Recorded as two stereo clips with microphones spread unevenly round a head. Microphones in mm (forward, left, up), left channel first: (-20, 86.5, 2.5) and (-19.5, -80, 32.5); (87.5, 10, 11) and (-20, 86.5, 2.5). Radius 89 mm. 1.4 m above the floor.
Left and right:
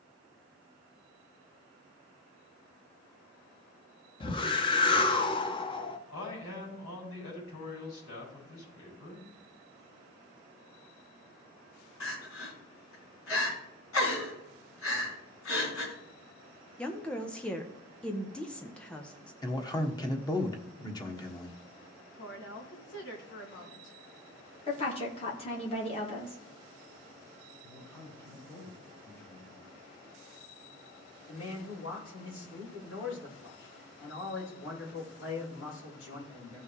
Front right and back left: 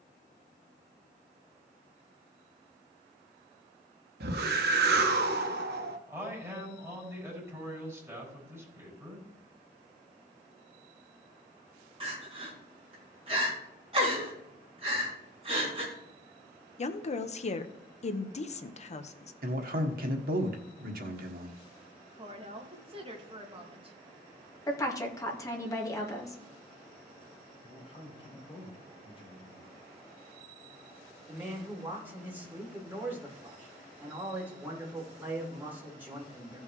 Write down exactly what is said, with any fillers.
I am on the editorial staff of this paper. Young girls here in decent houses. And what harm can it bode? Rejoined Emily. Coronel considered for a moment. Her Patrick caught Tiny by the elbows. What harm can it bode? The man who walks in his sleep ignores the flesh and all its wonderful play of muscle, joint, and nerve.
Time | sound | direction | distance
4.2 | a whoosh | 155° left | 1.0 m
6.1 | a man speaking | 70° left | 6 m
12.0 | crying | 95° left | 3.5 m
16.8 | a woman speaking | 5° left | 1.0 m
19.4 | a man speaking | 155° left | 1.4 m
22.1 | a woman speaking | 95° left | 2.5 m
24.7 | a woman speaking | 30° left | 2.5 m
27.6 | a man speaking | 15° left | 4 m
31.3 | a man speaking | 70° left | 4.5 m